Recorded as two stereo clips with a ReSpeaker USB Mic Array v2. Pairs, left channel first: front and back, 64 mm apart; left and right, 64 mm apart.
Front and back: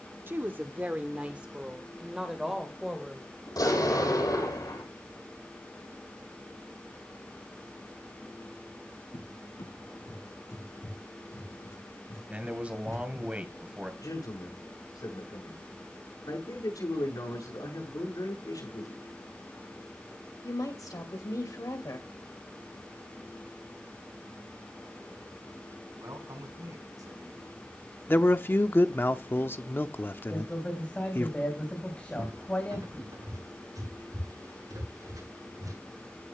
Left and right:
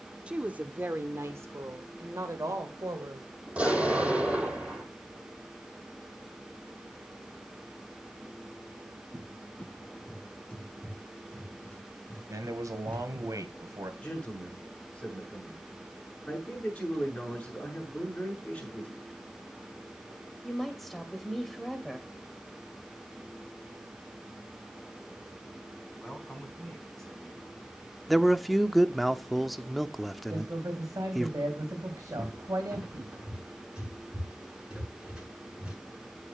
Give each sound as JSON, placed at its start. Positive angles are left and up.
{"t": 0.3, "sound": "a woman speaking", "azimuth_deg": -150, "distance_m": 1.3}
{"t": 3.5, "sound": "an explosion", "azimuth_deg": -20, "distance_m": 8.5}
{"t": 9.1, "sound": "a cupboard door", "azimuth_deg": 25, "distance_m": 4.0}
{"t": 12.3, "sound": "a man speaking", "azimuth_deg": -110, "distance_m": 2.5}
{"t": 14.0, "sound": "a man speaking", "azimuth_deg": 15, "distance_m": 7.5}
{"t": 20.4, "sound": "a woman speaking", "azimuth_deg": 5, "distance_m": 2.5}
{"t": 26.0, "sound": "a man speaking", "azimuth_deg": 170, "distance_m": 5.0}
{"t": 28.1, "sound": "a man speaking", "azimuth_deg": 0, "distance_m": 0.7}
{"t": 30.3, "sound": "a man speaking", "azimuth_deg": -70, "distance_m": 3.5}
{"t": 32.2, "sound": "a cupboard door", "azimuth_deg": -165, "distance_m": 7.5}